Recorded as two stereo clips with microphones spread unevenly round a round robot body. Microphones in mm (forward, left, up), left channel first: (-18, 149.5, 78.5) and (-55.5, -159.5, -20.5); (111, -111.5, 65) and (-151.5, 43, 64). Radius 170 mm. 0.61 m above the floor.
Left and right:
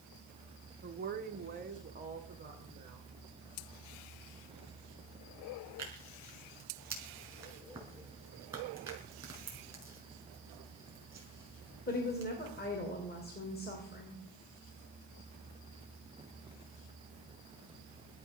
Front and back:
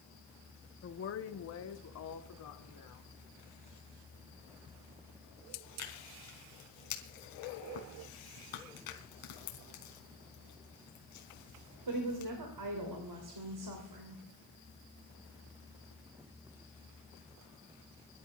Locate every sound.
0.8 s a woman speaking: 70° right, 1.3 m; by 3.1 s 40° right, 2.5 m
5.8 s tearing paper: 15° right, 4.5 m
11.9 s a woman speaking: 150° left, 3 m